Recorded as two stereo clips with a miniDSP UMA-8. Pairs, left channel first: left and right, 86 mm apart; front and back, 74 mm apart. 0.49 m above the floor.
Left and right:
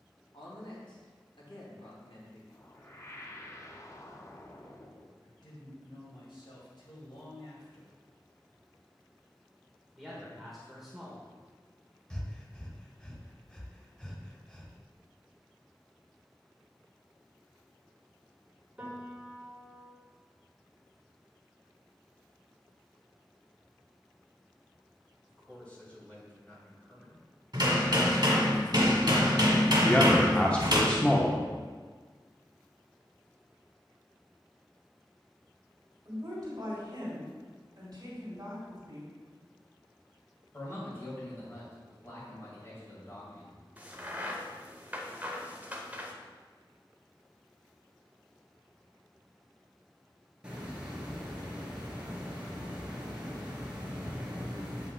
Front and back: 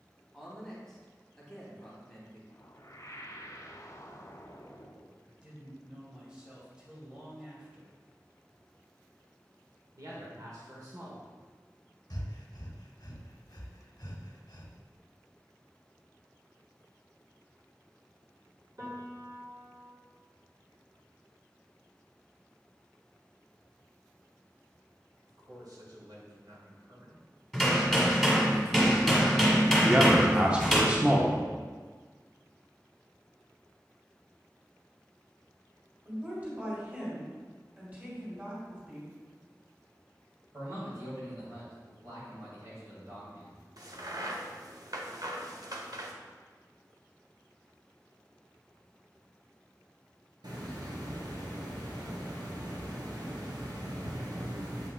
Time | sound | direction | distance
0.3 | a woman speaking | 80° left | 2.5 m
2.5 | a whoosh | 35° left | 0.8 m
5.2 | a man speaking | 105° left | 2.5 m
9.9 | a man speaking | straight behind | 1.2 m
12.1 | breathing | 15° left | 1.0 m
18.8 | a piano | 165° right | 1.7 m
25.2 | a man speaking | 165° left | 2.5 m
27.5 | hammering | 95° right | 1.6 m
29.8 | a man speaking | 140° left | 0.7 m
36.0 | a woman speaking | 115° right | 2.5 m
40.5 | a man speaking | 145° left | 3 m
43.8 | a crack | 160° right | 0.8 m
50.4 | a hiss | 170° right | 1.7 m